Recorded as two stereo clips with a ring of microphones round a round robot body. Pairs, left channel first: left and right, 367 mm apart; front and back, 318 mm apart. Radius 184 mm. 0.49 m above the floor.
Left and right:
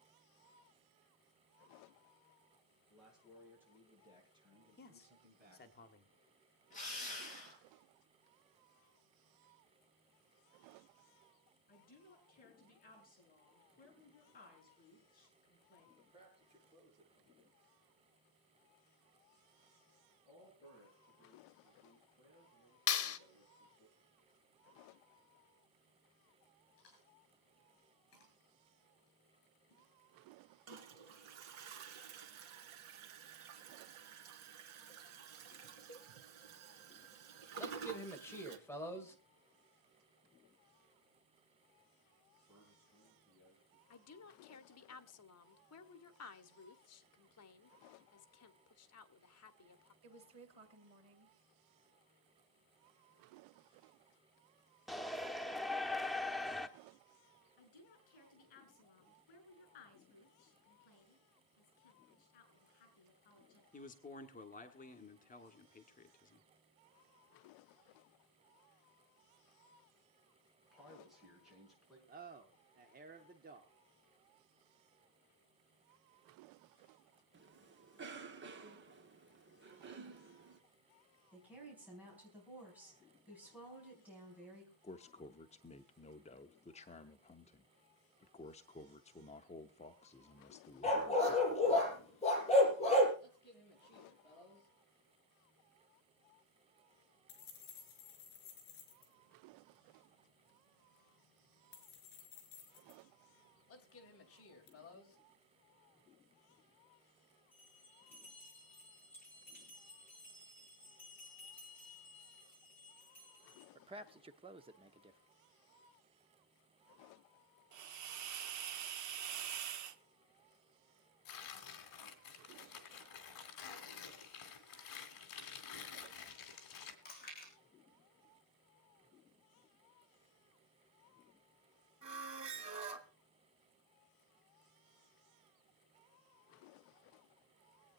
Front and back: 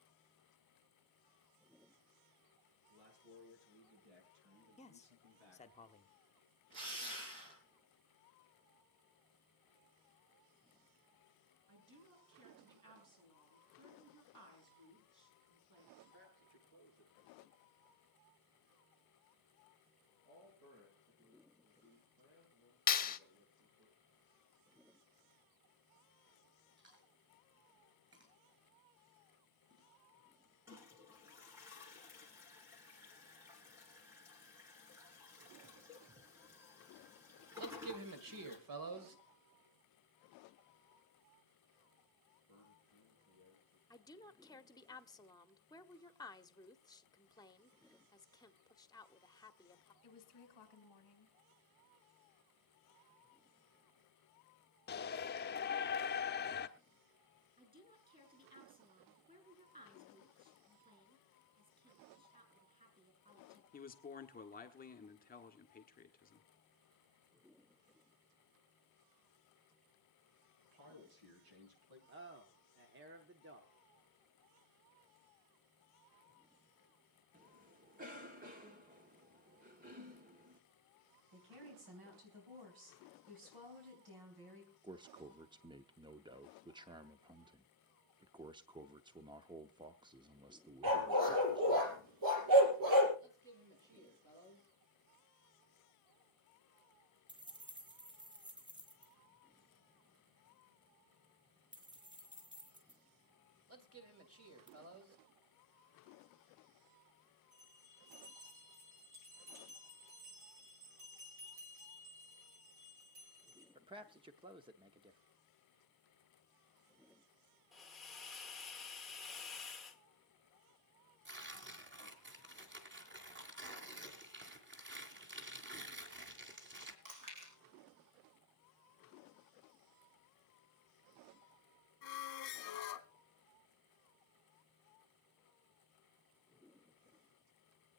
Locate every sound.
2.9 s a man speaking: straight behind, 6.5 m; by 5.8 s 155° right, 5 m
4.8 s a man speaking: 50° left, 1.1 m
6.7 s a drill: 160° left, 8.5 m
11.7 s a woman speaking: 155° left, 8 m
16.0 s a man speaking: 165° right, 8 m
20.2 s a man speaking: 160° left, 8 m
22.9 s a clap: 55° left, 1.1 m
26.8 s chewing: 125° left, 8 m
30.7 s a toilet flushing: 95° right, 1.8 m
37.6 s a man speaking: 175° left, 2 m
42.5 s a man speaking: 175° right, 6.5 m
43.9 s a woman speaking: 70° left, 1.1 m
50.0 s a woman speaking: 40° right, 2 m
54.9 s a shout: straight ahead, 1.0 m
57.6 s a woman speaking: 120° left, 5.5 m
63.7 s a man speaking: 40° left, 1.6 m
70.6 s a man speaking: straight behind, 6.5 m
72.1 s a man speaking: 145° right, 0.9 m
77.3 s a cough: 130° right, 1.2 m
81.3 s a woman speaking: 175° right, 4.5 m
84.8 s a man speaking: 130° left, 0.7 m
90.8 s a dog barking: 165° left, 4 m
93.2 s a man speaking: 155° left, 8.5 m
97.3 s keys jangling: 115° left, 4.5 m
103.7 s a man speaking: 140° left, 3 m
107.5 s a bell: 175° left, 8.5 m
113.8 s a man speaking: 135° right, 0.6 m
117.7 s a hiss: 90° right, 1.0 m
121.2 s tearing paper: 125° left, 2.5 m
127.0 s chewing: 155° left, 4.5 m
132.0 s a squeak: 15° right, 1.4 m